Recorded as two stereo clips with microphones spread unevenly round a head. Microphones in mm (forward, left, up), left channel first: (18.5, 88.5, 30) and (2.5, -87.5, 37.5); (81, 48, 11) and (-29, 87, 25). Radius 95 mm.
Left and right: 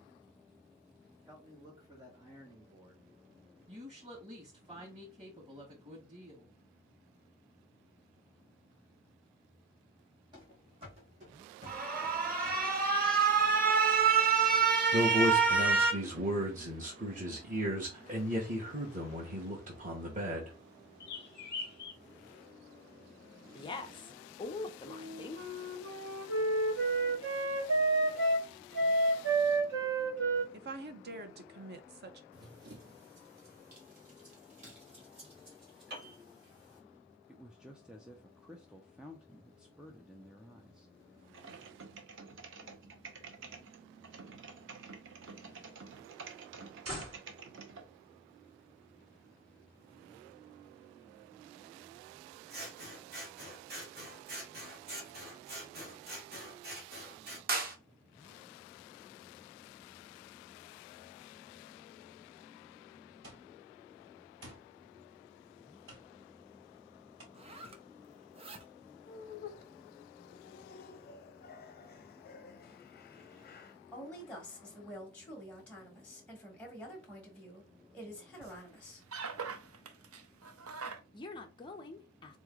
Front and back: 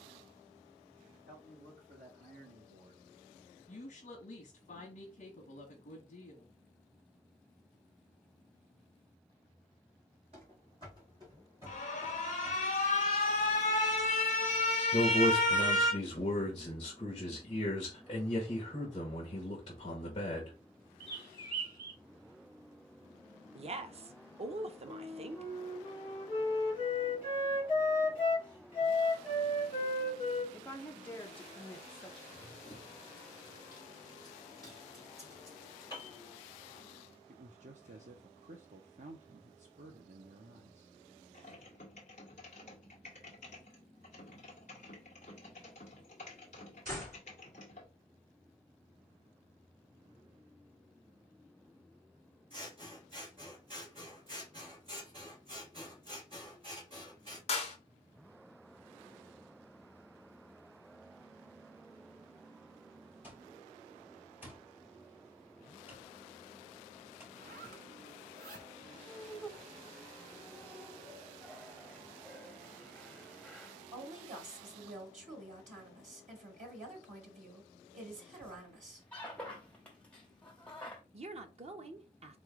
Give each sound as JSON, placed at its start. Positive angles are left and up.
{"t": 1.2, "sound": "a man speaking", "azimuth_deg": -165, "distance_m": 2.5}
{"t": 3.7, "sound": "a woman speaking", "azimuth_deg": -30, "distance_m": 1.1}
{"t": 10.3, "sound": "running footsteps", "azimuth_deg": -155, "distance_m": 1.9}
{"t": 11.7, "sound": "an alarm", "azimuth_deg": -55, "distance_m": 1.2}
{"t": 14.9, "sound": "a man speaking", "azimuth_deg": -55, "distance_m": 1.0}
{"t": 21.0, "sound": "a bird", "azimuth_deg": 105, "distance_m": 1.1}
{"t": 23.6, "sound": "a woman speaking", "azimuth_deg": 140, "distance_m": 0.6}
{"t": 24.9, "sound": "a flute", "azimuth_deg": -120, "distance_m": 2.5}
{"t": 30.5, "sound": "a woman speaking", "azimuth_deg": -90, "distance_m": 0.8}
{"t": 32.3, "sound": "running footsteps", "azimuth_deg": -95, "distance_m": 1.6}
{"t": 35.9, "sound": "a piano", "azimuth_deg": -125, "distance_m": 2.0}
{"t": 37.3, "sound": "a man speaking", "azimuth_deg": 180, "distance_m": 0.5}
{"t": 41.3, "sound": "typing on a keyboard", "azimuth_deg": -75, "distance_m": 0.7}
{"t": 46.9, "sound": "a door slam", "azimuth_deg": -150, "distance_m": 2.5}
{"t": 52.5, "sound": "scissors", "azimuth_deg": -135, "distance_m": 1.7}
{"t": 57.5, "sound": "a clap", "azimuth_deg": -60, "distance_m": 1.0}
{"t": 63.2, "sound": "an alarm clock", "azimuth_deg": -120, "distance_m": 3.0}
{"t": 67.3, "sound": "a zipper", "azimuth_deg": -155, "distance_m": 0.5}
{"t": 69.1, "sound": "laughter", "azimuth_deg": 75, "distance_m": 0.6}
{"t": 73.9, "sound": "a woman speaking", "azimuth_deg": 165, "distance_m": 1.6}
{"t": 78.4, "sound": "a squeak", "azimuth_deg": -105, "distance_m": 0.5}
{"t": 81.1, "sound": "a woman speaking", "azimuth_deg": 145, "distance_m": 0.8}